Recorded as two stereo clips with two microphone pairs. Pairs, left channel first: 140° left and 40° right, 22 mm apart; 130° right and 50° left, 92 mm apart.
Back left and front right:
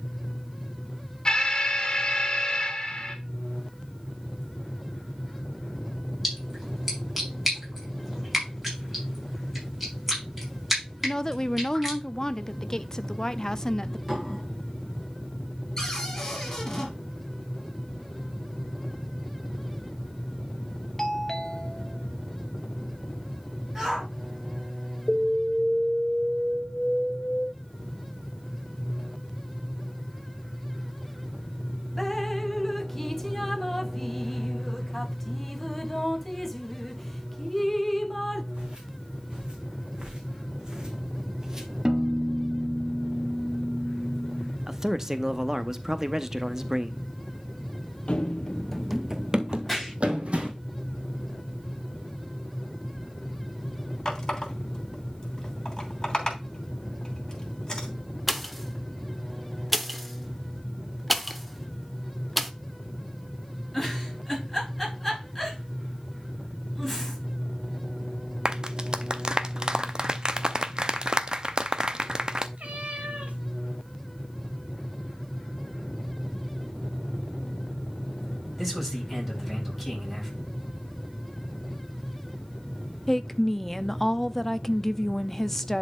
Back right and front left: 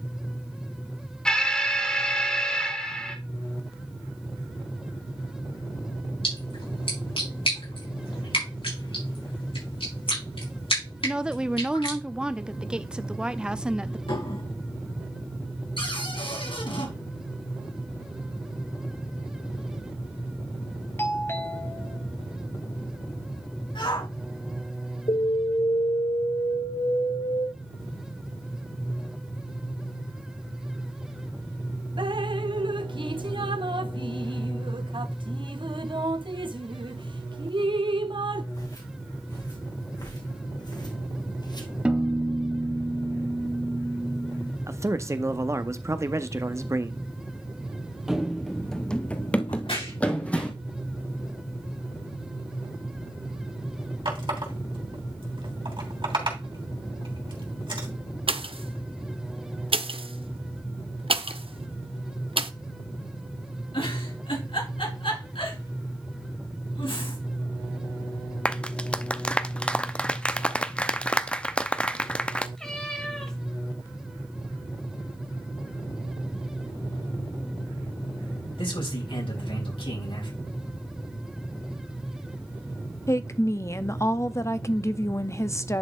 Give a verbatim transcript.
Know that we were no longer wanted at the gates of the White House and that the... Belle qui tient ma vie, captive dans tes yeux, qui m'a... A third signal of alarm was promptly registered on his brain. This was the end of the Vandal King in Africa. Take me and all that I can give you in his stead.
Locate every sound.
1.2 s an alarm: 150° left, 1.4 m
6.2 s a splash: 120° right, 5 m
11.0 s a woman speaking: 120° left, 0.6 m
14.1 s dishes clattering: 120° right, 4 m
15.8 s a cupboard door: 150° right, 3.5 m
21.0 s a doorbell: 170° right, 1.1 m
23.8 s a shout: 115° right, 6 m
25.1 s an alarm: 130° right, 5.5 m
32.0 s dripping: 65° left, 0.6 m
38.5 s footsteps: 90° right, 3.5 m; by 41.7 s 105° right, 1.2 m
41.9 s a piano: 20° right, 0.7 m
44.7 s a man speaking: 20° left, 0.7 m
48.1 s running footsteps: 135° left, 1.0 m; by 50.5 s 60° right, 1.8 m
49.5 s a crack: 135° right, 5.5 m
54.0 s a running tap: 75° left, 3 m
58.3 s a pop: 55° left, 0.7 m
63.7 s a giggle: 140° right, 5.5 m
68.5 s a clap: 65° right, 0.6 m
72.6 s a cat meowing: 50° right, 1.7 m
78.6 s a man speaking: 125° right, 4.5 m
83.1 s a woman speaking: 160° right, 0.7 m